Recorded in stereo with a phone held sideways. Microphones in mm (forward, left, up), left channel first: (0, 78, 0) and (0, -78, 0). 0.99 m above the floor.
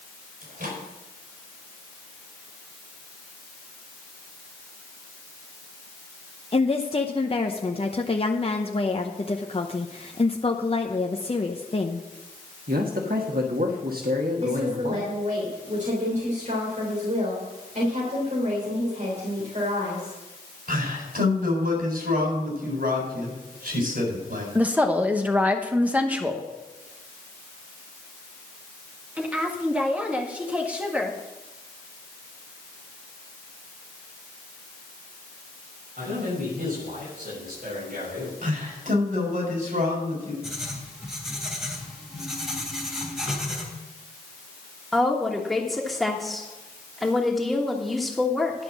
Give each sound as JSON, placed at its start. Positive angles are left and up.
{"t": 0.4, "sound": "a microwave", "side_deg": -80, "distance_m": 4.5}
{"t": 6.5, "sound": "a woman speaking", "side_deg": 40, "distance_m": 0.8}
{"t": 12.7, "sound": "a man speaking", "side_deg": -75, "distance_m": 1.3}
{"t": 14.4, "sound": "a woman speaking", "side_deg": -50, "distance_m": 3.0}
{"t": 20.7, "sound": "a man speaking", "side_deg": -75, "distance_m": 4.5}
{"t": 24.6, "sound": "a woman speaking", "side_deg": -10, "distance_m": 1.0}
{"t": 29.2, "sound": "a woman speaking", "side_deg": -10, "distance_m": 1.8}
{"t": 36.0, "sound": "a man speaking", "side_deg": -75, "distance_m": 6.5}
{"t": 38.4, "sound": "a man speaking", "side_deg": -60, "distance_m": 5.0}
{"t": 40.4, "sound": "writing", "side_deg": 0, "distance_m": 3.0}
{"t": 44.9, "sound": "a woman speaking", "side_deg": 0, "distance_m": 1.3}